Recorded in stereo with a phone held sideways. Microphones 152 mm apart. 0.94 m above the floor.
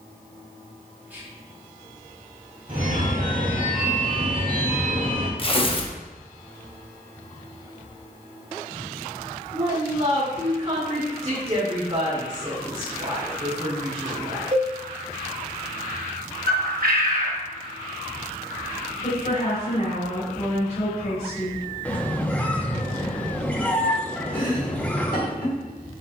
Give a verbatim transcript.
My love, you contradict everybody, said the squire with her usual laugh. If for half an hour, I'm going to a pasty.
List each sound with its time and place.
1.1 s whispering: 10° right (ahead or behind), 1.7 m
2.7 s a phone ringing: 60° right (ahead or behind), 1.5 m
5.4 s tearing paper: 35° left (ahead or behind), 0.6 m
9.5 s a woman speaking: 40° right (ahead or behind), 2 m
14.5 s a cowbell: 45° right (ahead or behind), 2.0 m
16.5 s a bird: 70° right (ahead or behind), 0.9 m
19.0 s a woman speaking: 45° left (ahead or behind), 2.5 m
21.9 s a squeak: 10° left (ahead or behind), 0.6 m
24.3 s chopping: 70° left (ahead or behind), 1.7 m